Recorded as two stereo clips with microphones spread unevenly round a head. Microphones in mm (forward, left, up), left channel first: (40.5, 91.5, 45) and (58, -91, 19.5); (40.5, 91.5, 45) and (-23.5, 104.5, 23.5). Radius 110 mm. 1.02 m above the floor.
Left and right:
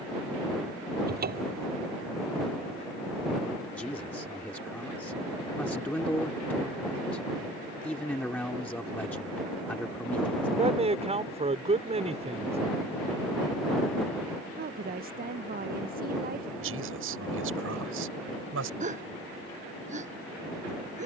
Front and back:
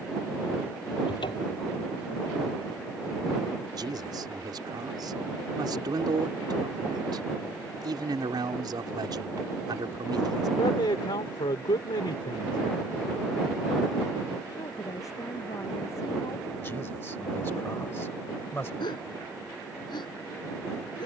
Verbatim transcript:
Jesus and his promise must dwindle to a point, even in the realms of legend under Prometheus. That may account for a good many things. How could I stand by and see life? Jesus and his cross must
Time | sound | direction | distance
1.1 | a cupboard door | 50° right | ?
3.7 | a man speaking | straight behind | ?
10.6 | a man speaking | 30° right | ?
14.6 | a woman speaking | 65° right | ?
16.6 | a man speaking | 85° right | ?
18.8 | a gasp | 35° right | ?